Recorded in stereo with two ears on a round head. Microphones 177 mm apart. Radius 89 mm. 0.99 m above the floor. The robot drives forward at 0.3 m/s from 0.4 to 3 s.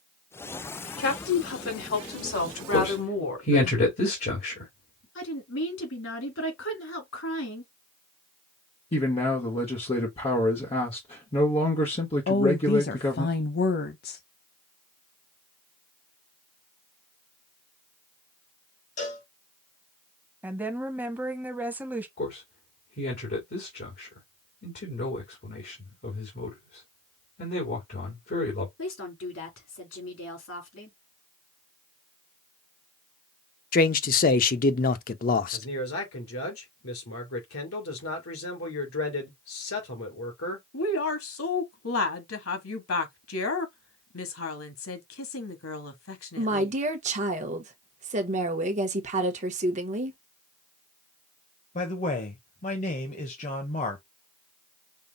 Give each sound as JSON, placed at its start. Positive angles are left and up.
{"t": 1.0, "sound": "a woman speaking", "side_deg": 85, "distance_m": 3.0}
{"t": 2.7, "sound": "a man speaking", "side_deg": 55, "distance_m": 2.0}
{"t": 5.2, "sound": "a woman speaking", "side_deg": 75, "distance_m": 2.5}
{"t": 8.9, "sound": "a man speaking", "side_deg": 30, "distance_m": 1.3}
{"t": 12.3, "sound": "a woman speaking", "side_deg": 55, "distance_m": 0.6}
{"t": 19.0, "sound": "a cowbell", "side_deg": 70, "distance_m": 2.5}
{"t": 20.4, "sound": "a woman speaking", "side_deg": -10, "distance_m": 0.7}
{"t": 22.2, "sound": "a man speaking", "side_deg": 55, "distance_m": 2.0}
{"t": 28.8, "sound": "a woman speaking", "side_deg": 75, "distance_m": 3.0}
{"t": 33.7, "sound": "a man speaking", "side_deg": 45, "distance_m": 0.6}
{"t": 35.5, "sound": "a man speaking", "side_deg": 85, "distance_m": 2.5}
{"t": 40.7, "sound": "a woman speaking", "side_deg": 80, "distance_m": 1.4}
{"t": 46.4, "sound": "a woman speaking", "side_deg": -40, "distance_m": 0.9}
{"t": 51.8, "sound": "a man speaking", "side_deg": 40, "distance_m": 1.0}